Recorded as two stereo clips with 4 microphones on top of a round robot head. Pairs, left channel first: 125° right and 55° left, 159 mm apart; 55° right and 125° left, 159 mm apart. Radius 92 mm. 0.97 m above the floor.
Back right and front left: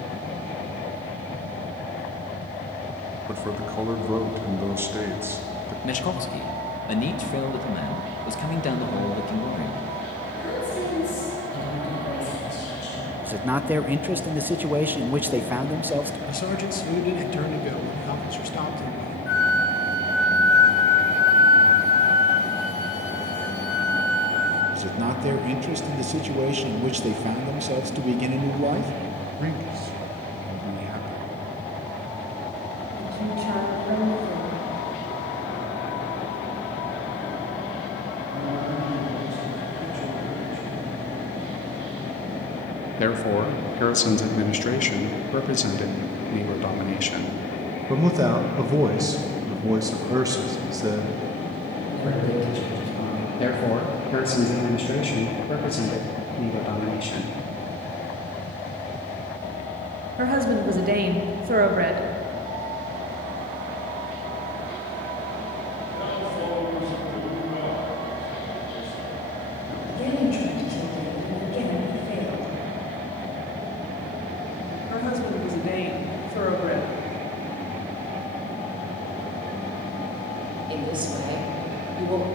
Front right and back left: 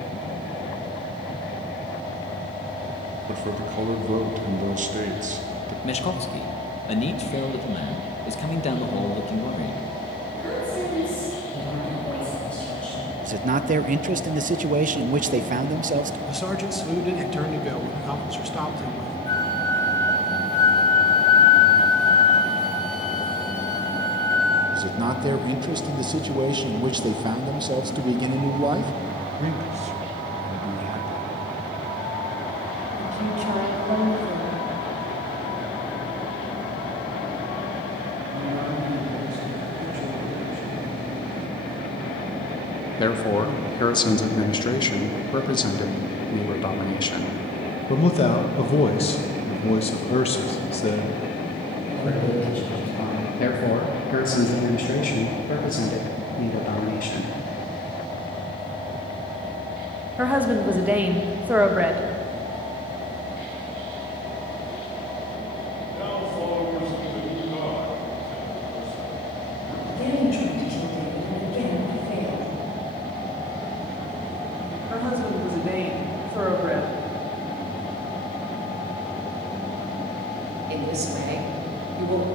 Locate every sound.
3.3 s a man speaking: 130° left, 1.1 m
5.8 s a man speaking: 95° right, 0.9 m
10.4 s a woman speaking: 140° right, 4 m
13.2 s a man speaking: 130° left, 0.6 m
16.3 s a man speaking: 150° right, 1.0 m
19.3 s a flute: 120° right, 2 m
24.7 s a man speaking: 70° left, 0.7 m
29.4 s a man speaking: 75° left, 0.7 m
33.0 s a woman speaking: 80° left, 2.0 m
38.3 s a man speaking: 100° left, 2.5 m
43.0 s a man speaking: 110° right, 0.9 m
47.9 s a man speaking: 10° right, 0.9 m
51.9 s a man speaking: 135° right, 6 m
53.4 s a man speaking: 75° right, 1.1 m
60.2 s a woman speaking: 45° left, 1.2 m
65.9 s a man speaking: 140° right, 6 m
69.9 s a woman speaking: 80° right, 5 m
74.9 s a woman speaking: 160° right, 1.9 m
80.7 s a woman speaking: 115° left, 1.8 m